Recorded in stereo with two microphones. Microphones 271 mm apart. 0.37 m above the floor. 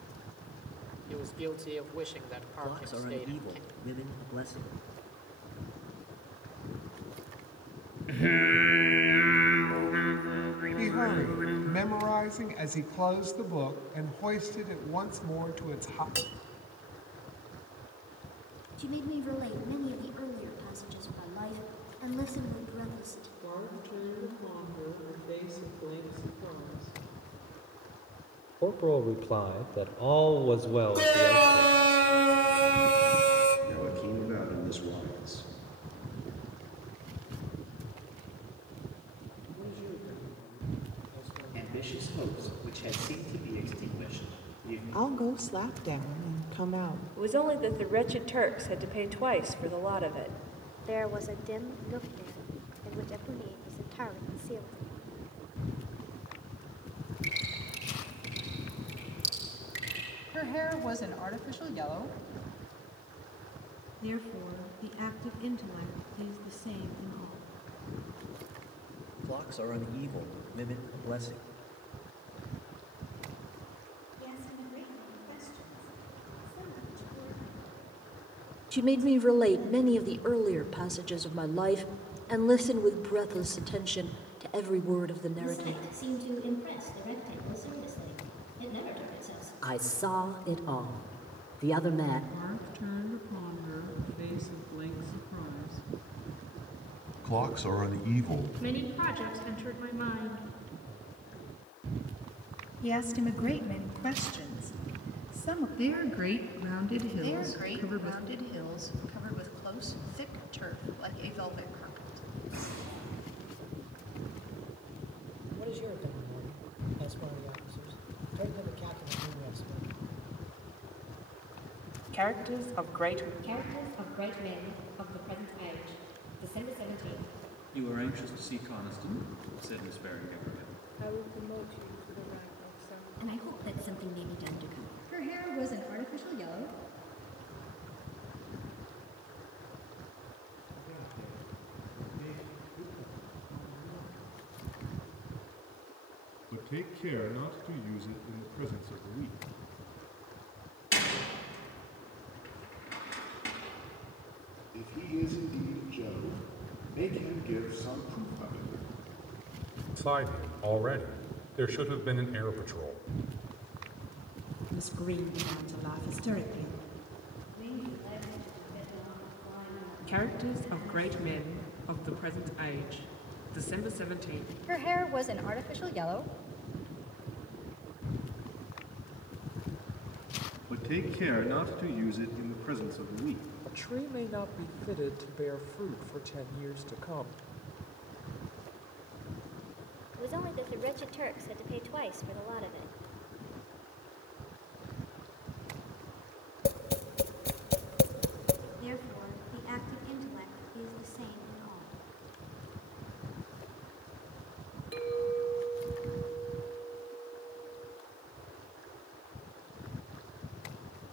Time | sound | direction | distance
1.1 | a man speaking | centre (ahead or behind) | 1.2 m
2.6 | a man speaking | 55° left (ahead or behind) | 1.6 m
8.1 | singing | 45° left (ahead or behind) | 1.6 m
10.8 | a woman speaking | 30° left (ahead or behind) | 1.6 m
16.1 | a bell | 10° right (ahead or behind) | 0.7 m
18.8 | a woman speaking | 65° left (ahead or behind) | 3 m
23.4 | a woman speaking | 50° left (ahead or behind) | 7.5 m
28.6 | a man speaking | 25° left (ahead or behind) | 0.9 m
30.9 | a shout | 55° left (ahead or behind) | 2.5 m
33.7 | a man speaking | 50° left (ahead or behind) | 6 m
39.5 | a man speaking | 80° left | 9.5 m
41.5 | a man speaking | 80° left | 8 m
44.9 | a woman speaking | 20° left (ahead or behind) | 0.9 m
47.2 | a woman speaking | 25° right (ahead or behind) | 1.2 m
50.9 | a woman speaking | 5° left (ahead or behind) | 0.8 m
57.2 | dripping | 45° left (ahead or behind) | 9.5 m
60.3 | a woman speaking | 15° left (ahead or behind) | 2.5 m
64.0 | a woman speaking | 60° left (ahead or behind) | 2.5 m
69.2 | a man speaking | 40° left (ahead or behind) | 1.9 m
74.2 | a woman speaking | 75° left (ahead or behind) | 8.5 m
78.7 | a woman speaking | centre (ahead or behind) | 0.8 m
85.4 | a woman speaking | 55° left (ahead or behind) | 8.5 m
89.6 | a man speaking | 15° left (ahead or behind) | 1.2 m
92.3 | a woman speaking | 25° left (ahead or behind) | 4 m
97.2 | a man speaking | 40° left (ahead or behind) | 1.7 m
98.6 | a woman speaking | 30° left (ahead or behind) | 3.5 m
102.8 | a woman speaking | 30° left (ahead or behind) | 2.5 m
105.8 | a woman speaking | 55° left (ahead or behind) | 3.5 m
107.2 | a woman speaking | 60° left (ahead or behind) | 2.5 m
112.5 | an explosion | 50° left (ahead or behind) | 5 m
115.6 | a man speaking | 20° right (ahead or behind) | 1.8 m
122.1 | a woman speaking | 5° left (ahead or behind) | 1.7 m
123.4 | a woman speaking | 75° left (ahead or behind) | 7.5 m
127.7 | a man speaking | 65° left (ahead or behind) | 5 m
131.0 | a woman speaking | 35° left (ahead or behind) | 1.3 m
133.2 | a woman speaking | 55° left (ahead or behind) | 2.5 m
135.1 | a woman speaking | 55° left (ahead or behind) | 5.5 m
140.8 | a man speaking | 45° left (ahead or behind) | 7 m
146.5 | a man speaking | 35° left (ahead or behind) | 2.5 m
150.9 | a door slam | 50° left (ahead or behind) | 5.5 m
154.7 | a man speaking | 80° left | 9 m
160.0 | a man speaking | 5° right (ahead or behind) | 1.7 m
164.7 | a woman speaking | 65° left (ahead or behind) | 4 m
167.5 | a woman speaking | 80° left | 7 m
170.1 | a woman speaking | 55° left (ahead or behind) | 2.0 m
174.7 | a woman speaking | 5° left (ahead or behind) | 1.0 m
180.7 | a man speaking | 50° left (ahead or behind) | 3 m
183.7 | a woman speaking | 10° left (ahead or behind) | 0.9 m
190.2 | a woman speaking | 25° right (ahead or behind) | 1.0 m
196.7 | tapping | 35° left (ahead or behind) | 0.6 m
198.8 | a woman speaking | 55° left (ahead or behind) | 3 m
204.9 | a clink | 45° left (ahead or behind) | 2.5 m